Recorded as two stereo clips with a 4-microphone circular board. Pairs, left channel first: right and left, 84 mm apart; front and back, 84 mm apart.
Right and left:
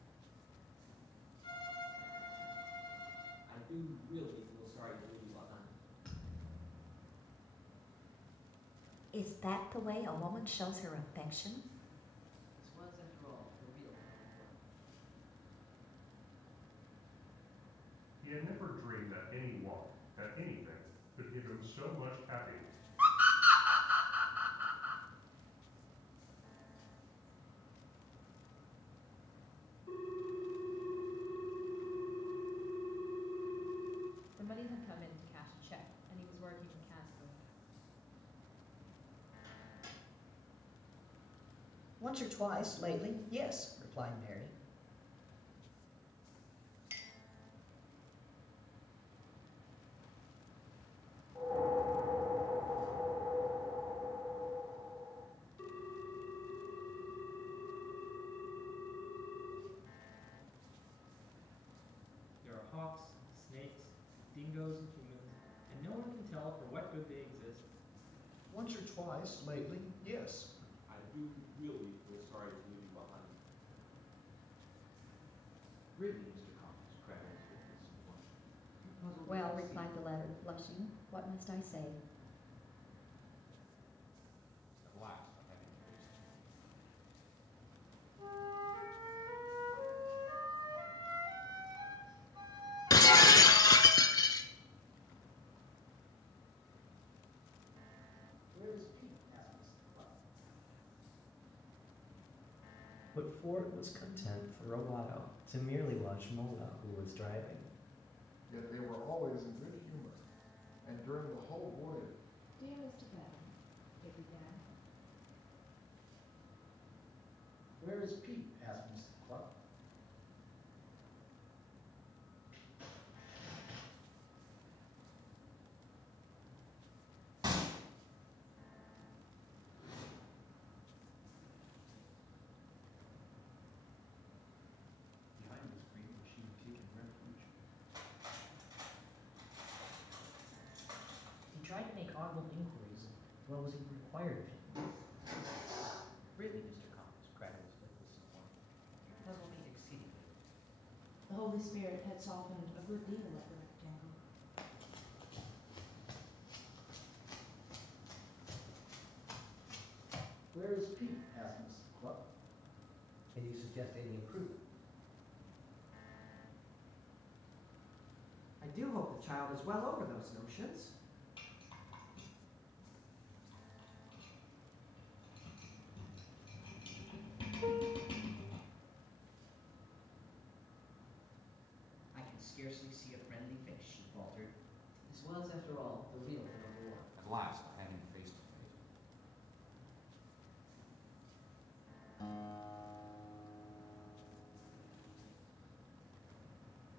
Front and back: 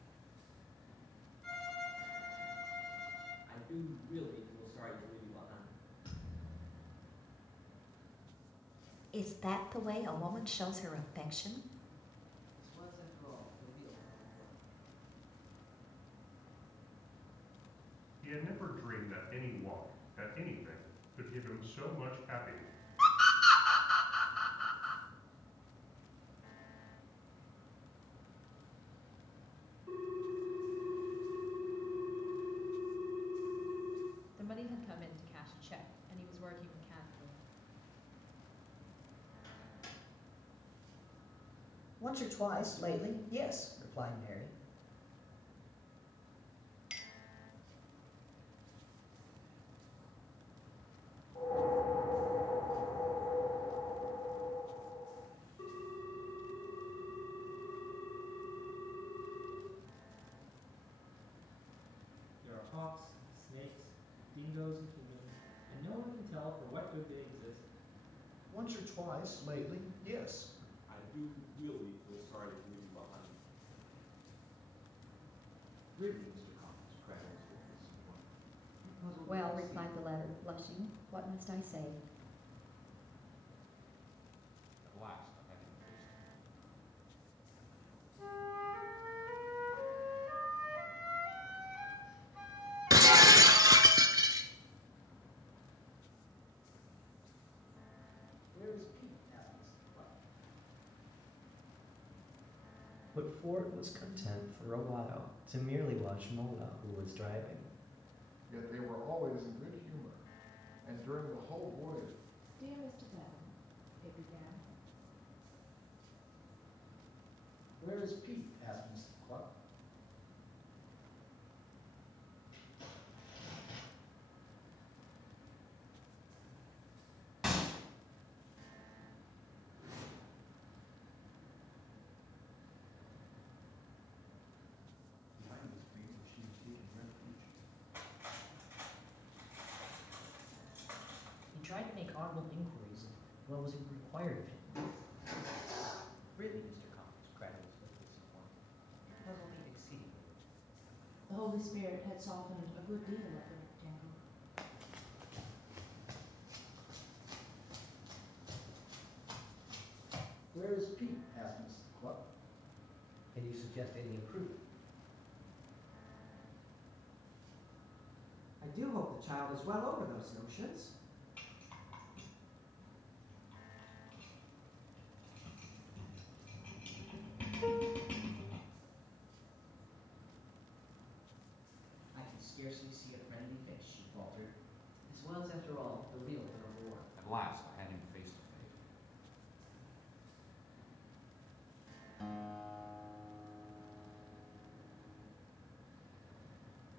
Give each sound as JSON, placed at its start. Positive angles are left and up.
{"t": 1.4, "sound": "a violin", "azimuth_deg": -85, "distance_m": 1.5}
{"t": 3.5, "sound": "a man speaking", "azimuth_deg": 65, "distance_m": 5.0}
{"t": 6.0, "sound": "a thud", "azimuth_deg": -5, "distance_m": 4.0}
{"t": 9.1, "sound": "a woman speaking", "azimuth_deg": -70, "distance_m": 0.9}
{"t": 12.6, "sound": "a man speaking", "azimuth_deg": -15, "distance_m": 2.5}
{"t": 18.2, "sound": "a man speaking", "azimuth_deg": 70, "distance_m": 1.9}
{"t": 23.0, "sound": "a scream", "azimuth_deg": 75, "distance_m": 0.9}
{"t": 29.9, "sound": "a ringtone", "azimuth_deg": -120, "distance_m": 3.0}
{"t": 34.4, "sound": "a woman speaking", "azimuth_deg": -80, "distance_m": 1.0}
{"t": 39.4, "sound": "a microwave", "azimuth_deg": 40, "distance_m": 3.0}
{"t": 42.0, "sound": "a man speaking", "azimuth_deg": 15, "distance_m": 1.2}
{"t": 46.9, "sound": "a clink", "azimuth_deg": 110, "distance_m": 0.7}
{"t": 51.4, "sound": "a whoosh", "azimuth_deg": 20, "distance_m": 3.0}
{"t": 55.6, "sound": "a ringtone", "azimuth_deg": -25, "distance_m": 0.9}
{"t": 62.4, "sound": "a man speaking", "azimuth_deg": -170, "distance_m": 3.0}
{"t": 68.5, "sound": "a man speaking", "azimuth_deg": -145, "distance_m": 1.4}
{"t": 70.9, "sound": "a man speaking", "azimuth_deg": 30, "distance_m": 3.0}
{"t": 76.0, "sound": "a man speaking", "azimuth_deg": -150, "distance_m": 2.5}
{"t": 79.3, "sound": "a woman speaking", "azimuth_deg": -140, "distance_m": 1.0}
{"t": 84.8, "sound": "a man speaking", "azimuth_deg": -65, "distance_m": 1.1}
{"t": 88.2, "sound": "a flute", "azimuth_deg": 105, "distance_m": 1.5}
{"t": 92.9, "sound": "breaking glass", "azimuth_deg": -135, "distance_m": 0.5}
{"t": 98.5, "sound": "a man speaking", "azimuth_deg": 60, "distance_m": 4.5}
{"t": 103.2, "sound": "a man speaking", "azimuth_deg": -125, "distance_m": 1.5}
{"t": 108.5, "sound": "a man speaking", "azimuth_deg": -115, "distance_m": 2.5}
{"t": 112.6, "sound": "a woman speaking", "azimuth_deg": -110, "distance_m": 4.0}
{"t": 117.8, "sound": "a man speaking", "azimuth_deg": 15, "distance_m": 4.5}
{"t": 122.5, "sound": "crumpling", "azimuth_deg": 20, "distance_m": 4.0}
{"t": 127.4, "sound": "a gunshot", "azimuth_deg": 95, "distance_m": 1.4}
{"t": 129.7, "sound": "a whoosh", "azimuth_deg": -130, "distance_m": 2.5}
{"t": 135.4, "sound": "a man speaking", "azimuth_deg": -155, "distance_m": 2.0}
{"t": 137.9, "sound": "cutlery clinking", "azimuth_deg": 120, "distance_m": 1.6}
{"t": 141.5, "sound": "a man speaking", "azimuth_deg": 100, "distance_m": 1.2}
{"t": 144.7, "sound": "crushing", "azimuth_deg": 55, "distance_m": 4.0}
{"t": 146.4, "sound": "a man speaking", "azimuth_deg": -40, "distance_m": 1.4}
{"t": 151.3, "sound": "a woman speaking", "azimuth_deg": -130, "distance_m": 3.0}
{"t": 154.6, "sound": "running footsteps", "azimuth_deg": -90, "distance_m": 1.0}
{"t": 160.5, "sound": "a man speaking", "azimuth_deg": 20, "distance_m": 2.5}
{"t": 163.3, "sound": "a man speaking", "azimuth_deg": 65, "distance_m": 1.5}
{"t": 168.6, "sound": "a man speaking", "azimuth_deg": 180, "distance_m": 1.7}
{"t": 171.4, "sound": "a rattle", "azimuth_deg": -75, "distance_m": 2.0}
{"t": 177.6, "sound": "a piano", "azimuth_deg": 75, "distance_m": 1.2}
{"t": 182.1, "sound": "a man speaking", "azimuth_deg": -165, "distance_m": 3.5}
{"t": 185.1, "sound": "a man speaking", "azimuth_deg": -65, "distance_m": 4.0}
{"t": 187.2, "sound": "a man speaking", "azimuth_deg": 55, "distance_m": 1.5}
{"t": 192.2, "sound": "a guitar", "azimuth_deg": -85, "distance_m": 0.8}